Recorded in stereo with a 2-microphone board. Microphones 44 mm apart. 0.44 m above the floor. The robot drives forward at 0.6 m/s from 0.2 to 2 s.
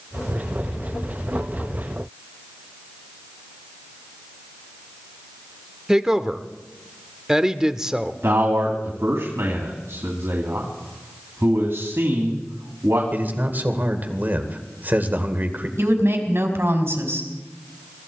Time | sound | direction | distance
5.9 | a woman speaking | 15° right (ahead or behind) | 1.0 m
8.2 | a man speaking | 70° right (ahead or behind) | 2.5 m
13.1 | a man speaking | 45° right (ahead or behind) | 2.0 m
15.8 | a woman speaking | 70° right (ahead or behind) | 3 m